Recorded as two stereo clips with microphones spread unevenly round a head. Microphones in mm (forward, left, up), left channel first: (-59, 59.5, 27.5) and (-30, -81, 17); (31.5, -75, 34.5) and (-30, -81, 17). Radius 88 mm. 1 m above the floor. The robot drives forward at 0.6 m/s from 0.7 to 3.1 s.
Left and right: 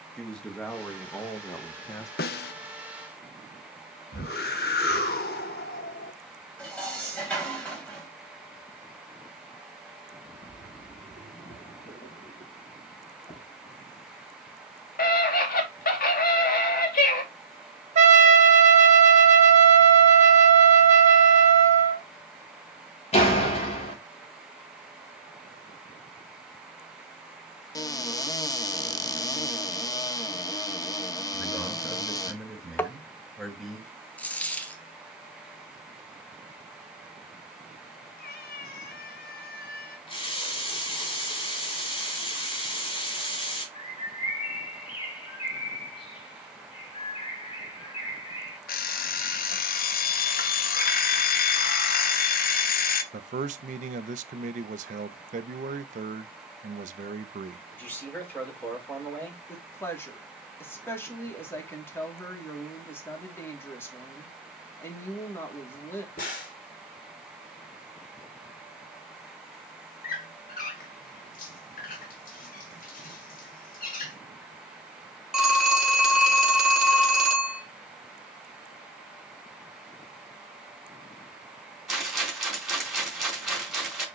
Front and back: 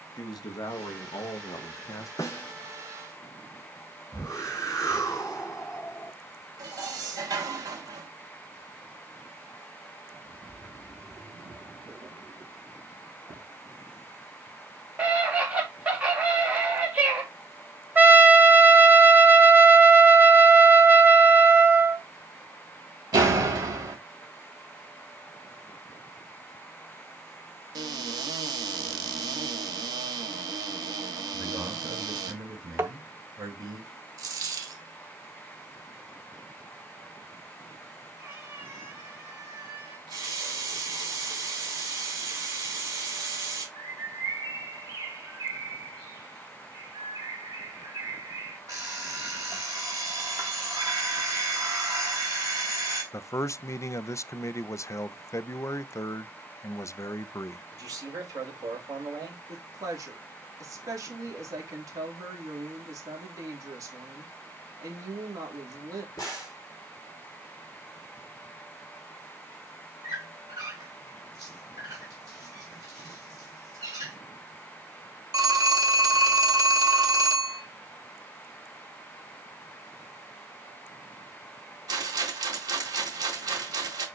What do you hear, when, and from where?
0.2 s a man speaking: 15° left, 1.5 m; by 2.1 s 35° left, 0.8 m
2.2 s a snare drum: 70° left, 0.5 m; by 2.5 s 95° left, 0.5 m
4.1 s a whoosh: 70° left, 1.0 m
6.6 s dishes clattering: 175° right, 3.5 m
10.2 s a splash: 145° left, 5.5 m
15.0 s a scream: 115° left, 2.5 m
17.9 s a trumpet: 115° right, 2.5 m
23.1 s a door slam: 145° left, 4 m
27.8 s a cupboard door: 165° left, 0.9 m
31.3 s a man speaking: 170° right, 5.5 m
32.8 s tapping: 135° left, 0.6 m
34.2 s a dropped coin: 170° left, 1.2 m
38.2 s a cat meowing: 110° left, 2.5 m
40.1 s a running tap: 150° left, 3 m
43.8 s a bird: 150° left, 3 m
48.7 s an alarm clock: 110° left, 0.8 m
53.1 s a man speaking: 40° right, 0.5 m
57.7 s a man speaking: straight behind, 4.5 m
59.5 s a woman speaking: 175° left, 2.5 m
66.2 s a crack: 65° left, 2 m
70.0 s a squeak: 120° left, 2 m
75.3 s a phone ringing: 165° right, 3.5 m
81.9 s a rattle: 170° right, 4 m